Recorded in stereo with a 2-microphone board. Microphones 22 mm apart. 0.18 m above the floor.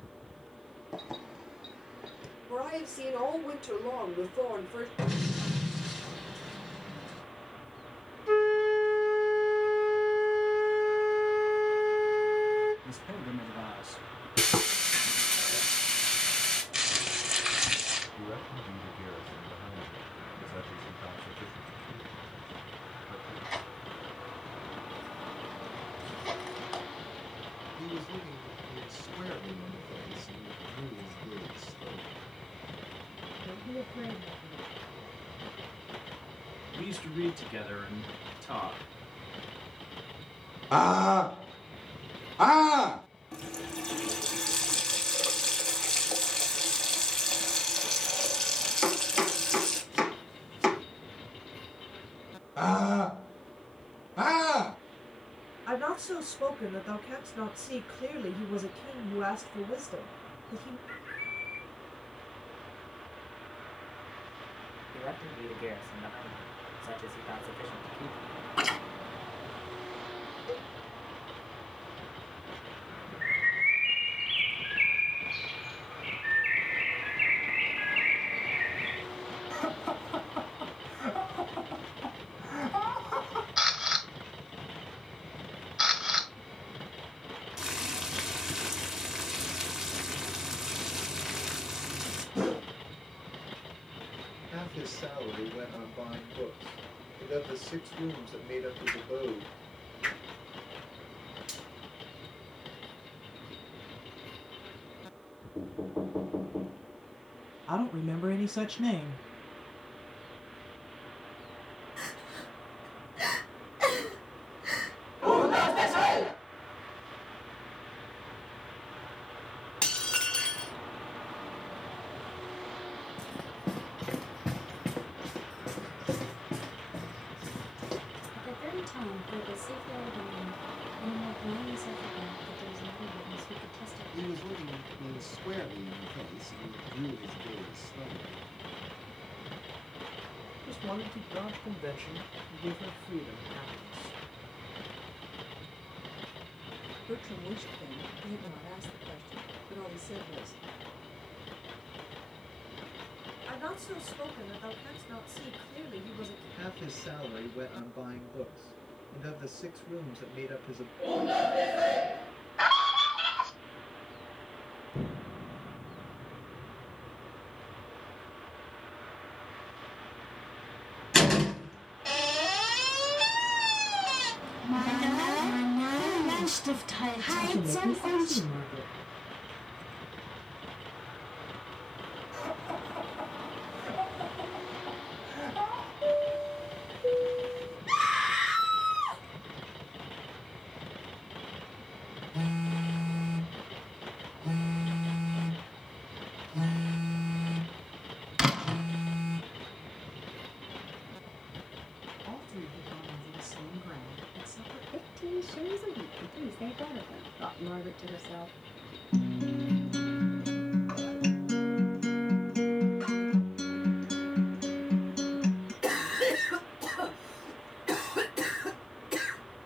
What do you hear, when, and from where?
0.9 s keys jangling: 10° right (ahead or behind), 0.8 m; by 2.4 s 40° right (ahead or behind), 1.6 m
2.5 s a woman speaking: 30° right (ahead or behind), 4 m
5.0 s an explosion: 10° right (ahead or behind), 3.5 m
8.3 s a flute: 5° left (ahead or behind), 1.5 m
12.8 s a man speaking: 25° right (ahead or behind), 1.1 m
14.4 s frying: 25° left (ahead or behind), 1.4 m
16.7 s crumpling: 25° right (ahead or behind), 1.2 m
18.2 s a man speaking: 40° left (ahead or behind), 1.8 m
23.4 s tearing paper: centre (ahead or behind), 1.7 m
27.8 s a man speaking: 10° right (ahead or behind), 1.2 m
33.5 s a woman speaking: 45° right (ahead or behind), 3 m
36.8 s a man speaking: 30° right (ahead or behind), 2.5 m
40.7 s a scream: 25° right (ahead or behind), 1.4 m
43.3 s a running tap: 20° left (ahead or behind), 1.2 m
48.8 s chopping: 20° right (ahead or behind), 3.5 m
52.6 s a scream: 5° right (ahead or behind), 2.5 m
55.7 s a woman speaking: 45° right (ahead or behind), 2.5 m
60.9 s a bird: 5° right (ahead or behind), 3 m
64.9 s a man speaking: 5° left (ahead or behind), 1.7 m
68.6 s chewing: 15° right (ahead or behind), 0.7 m
70.5 s a cowbell: 30° right (ahead or behind), 0.5 m
73.2 s a bird: 10° right (ahead or behind), 0.7 m
79.5 s laughter: 20° left (ahead or behind), 1.8 m
83.6 s a camera shutter: 25° right (ahead or behind), 2 m
87.6 s boiling: 25° right (ahead or behind), 1.4 m
92.3 s a whoosh: 30° right (ahead or behind), 2 m
94.5 s a man speaking: 20° right (ahead or behind), 3.5 m
98.9 s a whoosh: 45° right (ahead or behind), 2.5 m
101.5 s frying: 25° right (ahead or behind), 2.5 m
105.5 s knocking: 25° right (ahead or behind), 1.3 m
107.7 s a man speaking: 25° right (ahead or behind), 1.2 m
112.0 s crying: 30° right (ahead or behind), 4 m
115.2 s a shout: 15° right (ahead or behind), 1.5 m
119.8 s dishes clattering: 40° left (ahead or behind), 1.1 m
123.2 s running footsteps: 30° left (ahead or behind), 0.7 m; by 128.2 s 30° right (ahead or behind), 3 m
128.3 s a woman speaking: 10° left (ahead or behind), 1.7 m
134.1 s a man speaking: 5° left (ahead or behind), 1.0 m
140.7 s a man speaking: 45° right (ahead or behind), 1.6 m
147.1 s a woman speaking: 30° right (ahead or behind), 2.5 m
153.5 s a woman speaking: centre (ahead or behind), 2.5 m
156.6 s a man speaking: 45° right (ahead or behind), 2.5 m
161.0 s a shout: 40° right (ahead or behind), 4 m
162.6 s a scream: 10° right (ahead or behind), 1.9 m
164.9 s an explosion: 10° left (ahead or behind), 0.6 m
171.1 s a door slam: centre (ahead or behind), 2 m
174.4 s a cupboard door: 20° right (ahead or behind), 1.2 m
177.4 s a woman speaking: 5° left (ahead or behind), 2.5 m
182.3 s laughter: 15° right (ahead or behind), 3.5 m
186.0 s a chime: 35° right (ahead or behind), 3 m
187.9 s a scream: 20° right (ahead or behind), 3.5 m
192.3 s a phone buzzing: 40° right (ahead or behind), 2 m
198.4 s a door slam: 25° right (ahead or behind), 0.8 m
202.2 s a woman speaking: 40° right (ahead or behind), 2.5 m
204.9 s a woman speaking: 25° right (ahead or behind), 1.7 m
209.1 s a guitar: 30° left (ahead or behind), 1.5 m
215.8 s a cough: 25° right (ahead or behind), 3 m